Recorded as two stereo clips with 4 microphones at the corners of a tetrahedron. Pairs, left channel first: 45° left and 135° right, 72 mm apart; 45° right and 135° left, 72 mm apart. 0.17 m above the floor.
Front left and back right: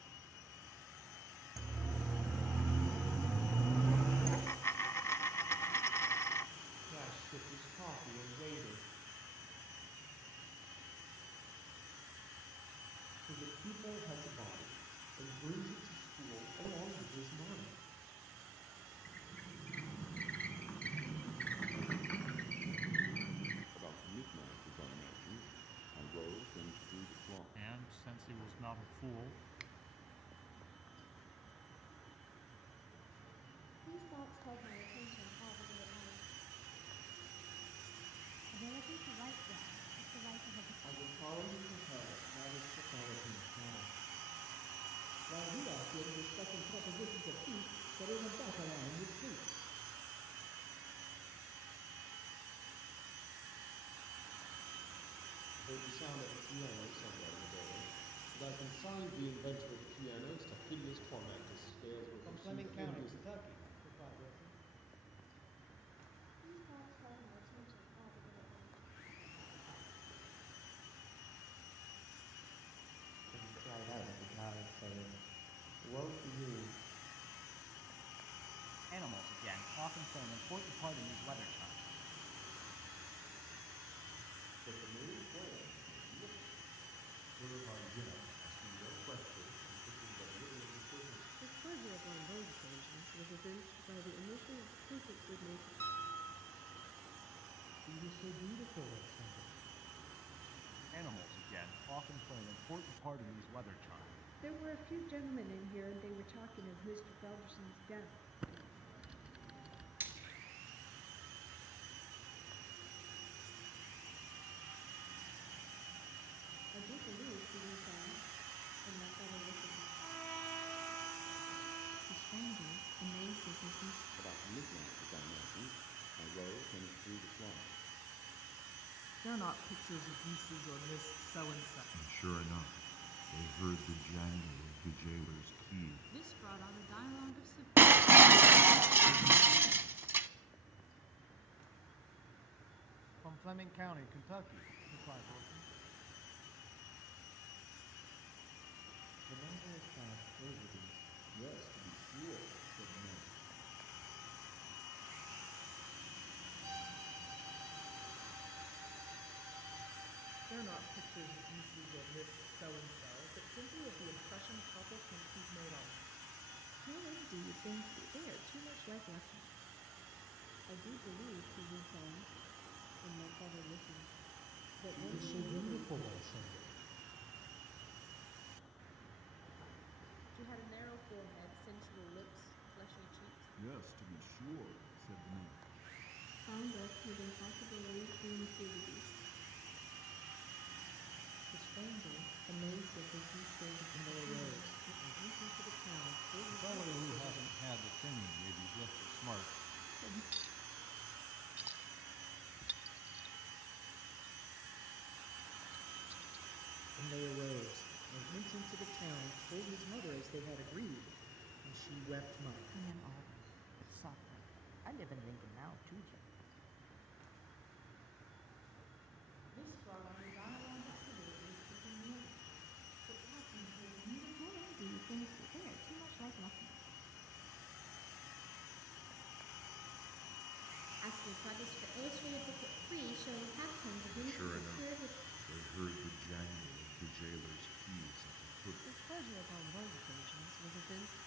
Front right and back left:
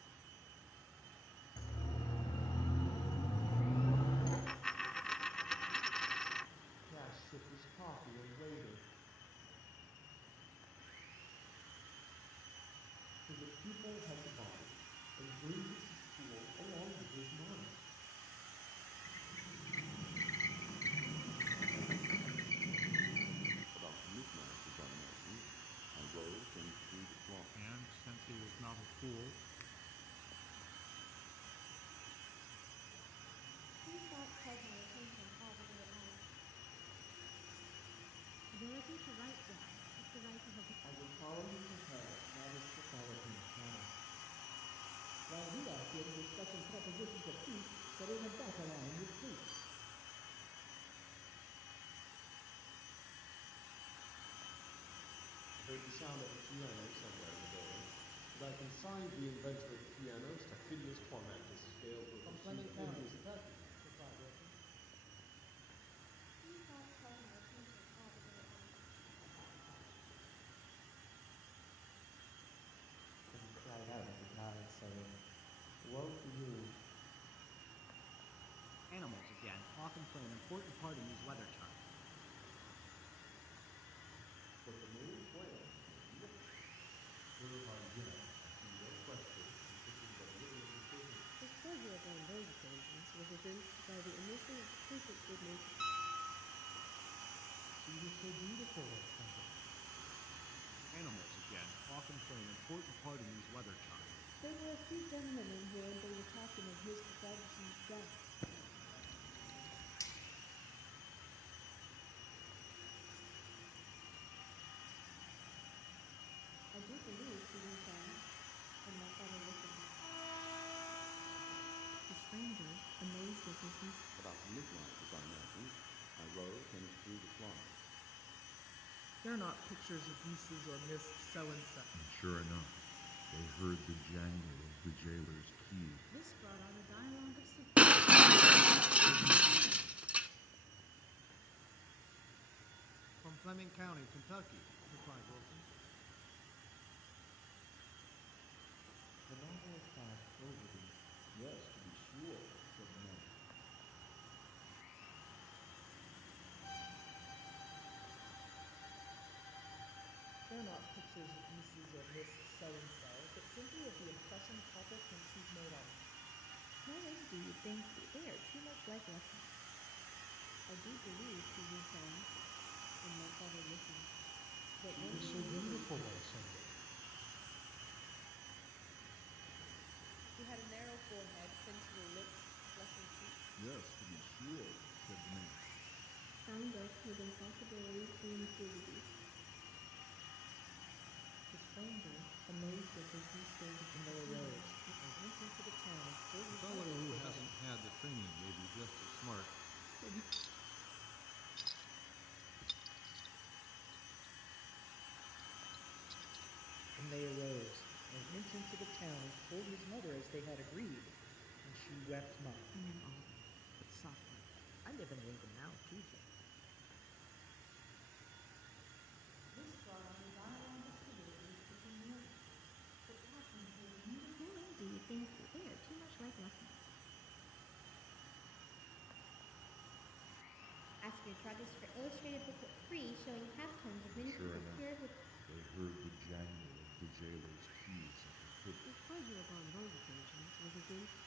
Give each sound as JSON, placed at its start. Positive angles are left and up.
{"t": 1.6, "sound": "a siren", "azimuth_deg": -50, "distance_m": 9.5}
{"t": 4.5, "sound": "a dropped coin", "azimuth_deg": 30, "distance_m": 0.6}
{"t": 6.9, "sound": "a man speaking", "azimuth_deg": -40, "distance_m": 5.5}
{"t": 13.3, "sound": "a man speaking", "azimuth_deg": 140, "distance_m": 8.5}
{"t": 19.1, "sound": "a squeak", "azimuth_deg": -20, "distance_m": 1.1}
{"t": 23.8, "sound": "a man speaking", "azimuth_deg": 115, "distance_m": 3.5}
{"t": 27.6, "sound": "a man speaking", "azimuth_deg": 165, "distance_m": 1.2}
{"t": 29.6, "sound": "a finger snap", "azimuth_deg": -65, "distance_m": 1.1}
{"t": 33.9, "sound": "a woman speaking", "azimuth_deg": 85, "distance_m": 5.5}
{"t": 38.5, "sound": "a woman speaking", "azimuth_deg": -105, "distance_m": 1.6}
{"t": 40.8, "sound": "a woman speaking", "azimuth_deg": -40, "distance_m": 7.5}
{"t": 42.9, "sound": "a man speaking", "azimuth_deg": -165, "distance_m": 5.0}
{"t": 49.5, "sound": "a bell", "azimuth_deg": -145, "distance_m": 4.5}
{"t": 55.6, "sound": "a man speaking", "azimuth_deg": 30, "distance_m": 7.0}
{"t": 62.2, "sound": "a man speaking", "azimuth_deg": 135, "distance_m": 5.5}
{"t": 66.4, "sound": "a woman speaking", "azimuth_deg": -135, "distance_m": 8.5}
{"t": 73.3, "sound": "a man speaking", "azimuth_deg": -20, "distance_m": 6.5}
{"t": 78.9, "sound": "a man speaking", "azimuth_deg": -85, "distance_m": 1.4}
{"t": 84.7, "sound": "a man speaking", "azimuth_deg": -100, "distance_m": 8.0}
{"t": 87.4, "sound": "a man speaking", "azimuth_deg": 135, "distance_m": 9.5}
{"t": 91.4, "sound": "a woman speaking", "azimuth_deg": 175, "distance_m": 2.0}
{"t": 95.8, "sound": "a piano", "azimuth_deg": 60, "distance_m": 1.3}
{"t": 97.8, "sound": "a man speaking", "azimuth_deg": -165, "distance_m": 4.0}
{"t": 100.9, "sound": "a man speaking", "azimuth_deg": -120, "distance_m": 1.0}
{"t": 104.4, "sound": "a woman speaking", "azimuth_deg": -65, "distance_m": 3.5}
{"t": 108.4, "sound": "typing on a keyboard", "azimuth_deg": -60, "distance_m": 2.0}
{"t": 110.0, "sound": "frying", "azimuth_deg": -80, "distance_m": 3.0}
{"t": 116.7, "sound": "a woman speaking", "azimuth_deg": -145, "distance_m": 6.5}
{"t": 120.0, "sound": "a trumpet", "azimuth_deg": -25, "distance_m": 10.0}
{"t": 122.1, "sound": "a woman speaking", "azimuth_deg": 95, "distance_m": 1.9}
{"t": 124.2, "sound": "a man speaking", "azimuth_deg": 20, "distance_m": 3.5}
{"t": 129.2, "sound": "a woman speaking", "azimuth_deg": 40, "distance_m": 1.8}
{"t": 131.9, "sound": "a man speaking", "azimuth_deg": 10, "distance_m": 1.3}
{"t": 136.1, "sound": "a woman speaking", "azimuth_deg": 120, "distance_m": 2.5}
{"t": 137.8, "sound": "breaking glass", "azimuth_deg": -165, "distance_m": 1.0}
{"t": 143.2, "sound": "a man speaking", "azimuth_deg": -130, "distance_m": 1.1}
{"t": 149.3, "sound": "a man speaking", "azimuth_deg": -95, "distance_m": 3.5}
{"t": 151.3, "sound": "a man speaking", "azimuth_deg": 25, "distance_m": 5.0}
{"t": 156.6, "sound": "a violin", "azimuth_deg": -95, "distance_m": 8.5}
{"t": 160.5, "sound": "a woman speaking", "azimuth_deg": -75, "distance_m": 3.5}
{"t": 166.9, "sound": "a woman speaking", "azimuth_deg": -105, "distance_m": 2.5}
{"t": 170.7, "sound": "a woman speaking", "azimuth_deg": -75, "distance_m": 3.5}
{"t": 174.9, "sound": "a man speaking", "azimuth_deg": -130, "distance_m": 5.0}
{"t": 180.3, "sound": "a woman speaking", "azimuth_deg": 50, "distance_m": 2.5}
{"t": 183.6, "sound": "a man speaking", "azimuth_deg": -110, "distance_m": 1.4}
{"t": 186.5, "sound": "a woman speaking", "azimuth_deg": 45, "distance_m": 2.0}
{"t": 191.5, "sound": "a woman speaking", "azimuth_deg": -165, "distance_m": 5.0}
{"t": 193.9, "sound": "a man speaking", "azimuth_deg": -70, "distance_m": 2.5}
{"t": 196.5, "sound": "a man speaking", "azimuth_deg": -115, "distance_m": 1.1}
{"t": 200.3, "sound": "a clink", "azimuth_deg": -145, "distance_m": 0.8}
{"t": 207.0, "sound": "a man speaking", "azimuth_deg": -115, "distance_m": 2.5}
{"t": 212.7, "sound": "a woman speaking", "azimuth_deg": -115, "distance_m": 1.1}
{"t": 214.8, "sound": "a man speaking", "azimuth_deg": -105, "distance_m": 1.3}
{"t": 219.5, "sound": "a woman speaking", "azimuth_deg": 160, "distance_m": 9.5}
{"t": 224.4, "sound": "a woman speaking", "azimuth_deg": 25, "distance_m": 1.4}
{"t": 231.0, "sound": "a woman speaking", "azimuth_deg": -115, "distance_m": 3.5}
{"t": 234.1, "sound": "a man speaking", "azimuth_deg": 120, "distance_m": 3.0}
{"t": 238.9, "sound": "a woman speaking", "azimuth_deg": -40, "distance_m": 1.0}